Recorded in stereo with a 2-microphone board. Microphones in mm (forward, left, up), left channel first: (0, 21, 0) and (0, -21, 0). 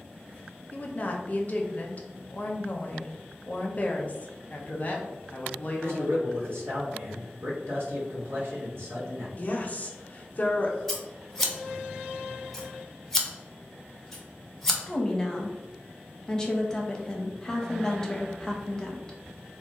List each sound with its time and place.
0.7 s a woman speaking: 35° left (ahead or behind), 0.5 m
4.5 s a man speaking: 40° left (ahead or behind), 0.7 m
5.8 s a man speaking: 65° right (ahead or behind), 1.3 m
9.4 s a woman speaking: 35° left (ahead or behind), 0.6 m
10.9 s scissors: 10° left (ahead or behind), 0.7 m
14.9 s a woman speaking: 15° left (ahead or behind), 0.6 m